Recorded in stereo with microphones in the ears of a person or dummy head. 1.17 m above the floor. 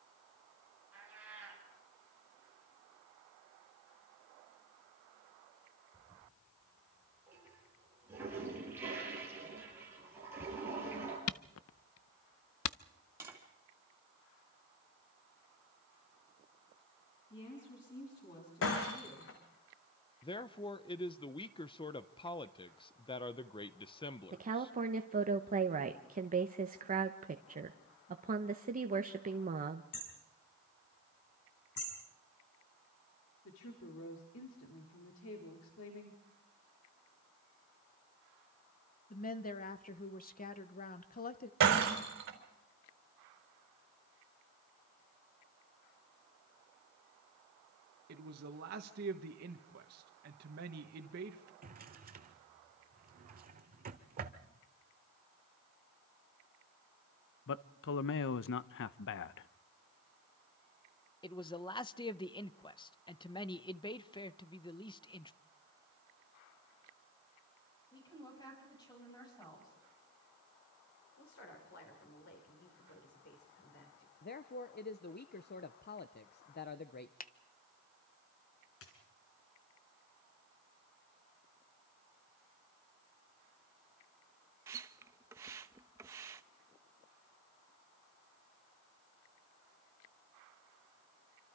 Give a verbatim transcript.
The answer seems to us to be clear. Therefore, it is the weaker sort of politics that are the great dissemblers. The California photo playwright can base his crowd picture upon the city-worshipping mob. The trooper rose instantly from the table, exclaiming, The men thereafter who were scattered round collected... It was the last day of the inquest, and to many it bade... But Ptolomeo is not half bad. It was the last day of the inquest, and to many it bade fair to be the least int... We can look after the children ourselves. We'll start our flyer from the lake and leave for Billy's base to come back to. Therefore, it is the weaker sort of politics that are the great...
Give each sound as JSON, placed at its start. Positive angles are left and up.
{"t": 0.9, "sound": "a cat meowing", "side_deg": -5, "distance_m": 9.0}
{"t": 5.9, "sound": "a toilet flushing", "side_deg": -10, "distance_m": 7.5}
{"t": 11.3, "sound": "a camera shutter", "side_deg": 80, "distance_m": 0.6}
{"t": 13.2, "sound": "tapping", "side_deg": -10, "distance_m": 2.5}
{"t": 17.3, "sound": "a woman speaking", "side_deg": 40, "distance_m": 9.0}
{"t": 18.6, "sound": "breaking glass", "side_deg": 75, "distance_m": 4.0}
{"t": 20.2, "sound": "a man speaking", "side_deg": 20, "distance_m": 0.7}
{"t": 24.3, "sound": "a woman speaking", "side_deg": -35, "distance_m": 0.9}
{"t": 29.9, "sound": "hammering", "side_deg": 65, "distance_m": 5.5}
{"t": 33.5, "sound": "a woman speaking", "side_deg": 75, "distance_m": 3.0}
{"t": 39.1, "sound": "a woman speaking", "side_deg": 40, "distance_m": 1.1}
{"t": 41.6, "sound": "breaking glass", "side_deg": -75, "distance_m": 4.0}
{"t": 48.1, "sound": "a man speaking", "side_deg": -55, "distance_m": 1.4}
{"t": 51.6, "sound": "a drawer", "side_deg": -45, "distance_m": 1.4}
{"t": 57.5, "sound": "a man speaking", "side_deg": 70, "distance_m": 0.7}
{"t": 61.2, "sound": "a man speaking", "side_deg": 15, "distance_m": 0.8}
{"t": 67.9, "sound": "a woman speaking", "side_deg": 15, "distance_m": 8.5}
{"t": 71.2, "sound": "a woman speaking", "side_deg": 60, "distance_m": 5.0}
{"t": 74.2, "sound": "a man speaking", "side_deg": 45, "distance_m": 0.7}
{"t": 77.2, "sound": "a finger snap", "side_deg": 35, "distance_m": 0.7}
{"t": 78.8, "sound": "a dropped coin", "side_deg": 80, "distance_m": 4.0}
{"t": 84.7, "sound": "a splash", "side_deg": -15, "distance_m": 0.7}